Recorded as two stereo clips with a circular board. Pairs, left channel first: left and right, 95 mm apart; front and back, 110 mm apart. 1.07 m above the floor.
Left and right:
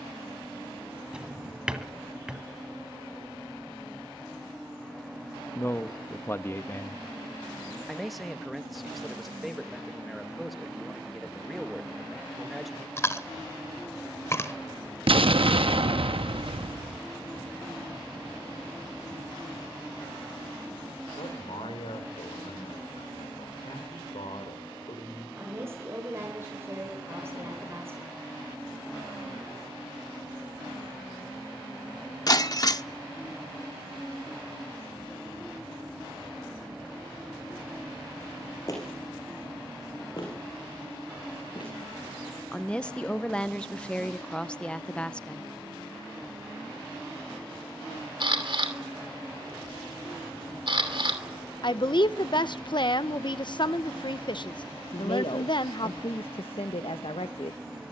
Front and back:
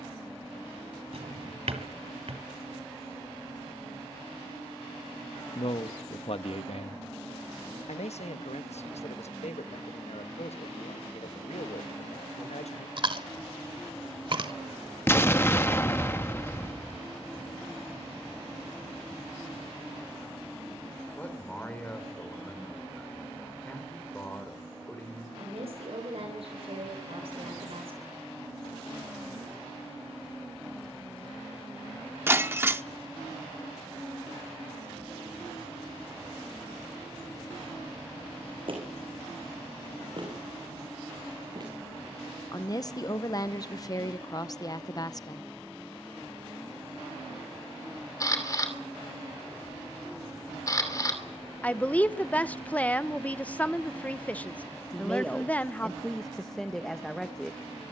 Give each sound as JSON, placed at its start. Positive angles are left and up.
{"t": 1.1, "sound": "a drawer", "azimuth_deg": -170, "distance_m": 1.9}
{"t": 5.5, "sound": "a man speaking", "azimuth_deg": 25, "distance_m": 1.0}
{"t": 7.9, "sound": "a man speaking", "azimuth_deg": 0, "distance_m": 1.2}
{"t": 13.0, "sound": "chewing", "azimuth_deg": 150, "distance_m": 1.3}
{"t": 15.1, "sound": "an explosion", "azimuth_deg": -70, "distance_m": 0.8}
{"t": 21.2, "sound": "a man speaking", "azimuth_deg": 75, "distance_m": 3.5}
{"t": 25.4, "sound": "a woman speaking", "azimuth_deg": -155, "distance_m": 3.5}
{"t": 32.3, "sound": "breaking glass", "azimuth_deg": 120, "distance_m": 0.8}
{"t": 38.7, "sound": "footsteps", "azimuth_deg": 145, "distance_m": 4.5}
{"t": 42.5, "sound": "a woman speaking", "azimuth_deg": 20, "distance_m": 0.7}
{"t": 48.2, "sound": "a camera shutter", "azimuth_deg": -60, "distance_m": 2.5}
{"t": 51.6, "sound": "a woman speaking", "azimuth_deg": 75, "distance_m": 0.7}
{"t": 54.9, "sound": "a woman speaking", "azimuth_deg": 85, "distance_m": 0.9}